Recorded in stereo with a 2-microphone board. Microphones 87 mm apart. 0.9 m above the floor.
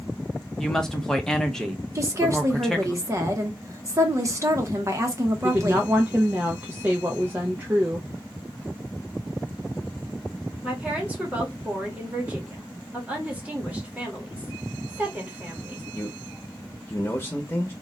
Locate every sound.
0.6 s a woman speaking: 5° left (ahead or behind), 0.7 m
1.9 s a woman speaking: 35° right (ahead or behind), 0.8 m
5.4 s a woman speaking: 20° right (ahead or behind), 0.5 m
10.6 s a woman speaking: 15° right (ahead or behind), 1.3 m
15.9 s a man speaking: 20° left (ahead or behind), 0.7 m